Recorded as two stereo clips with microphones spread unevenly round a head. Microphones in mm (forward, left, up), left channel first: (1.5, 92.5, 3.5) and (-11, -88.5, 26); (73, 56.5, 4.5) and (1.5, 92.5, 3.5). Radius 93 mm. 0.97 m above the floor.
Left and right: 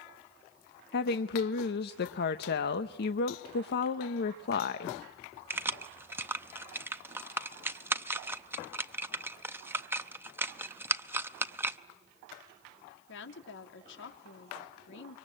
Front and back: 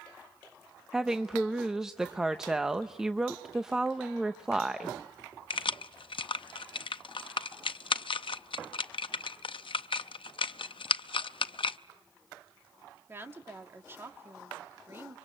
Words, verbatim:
Having perused the cartel, he wrote the following reply. Roundabout are chalk fields, green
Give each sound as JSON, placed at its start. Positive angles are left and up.
{"t": 0.9, "sound": "a woman speaking", "azimuth_deg": 70, "distance_m": 0.8}
{"t": 5.5, "sound": "keys jangling", "azimuth_deg": -15, "distance_m": 0.6}
{"t": 13.1, "sound": "a woman speaking", "azimuth_deg": 95, "distance_m": 2.5}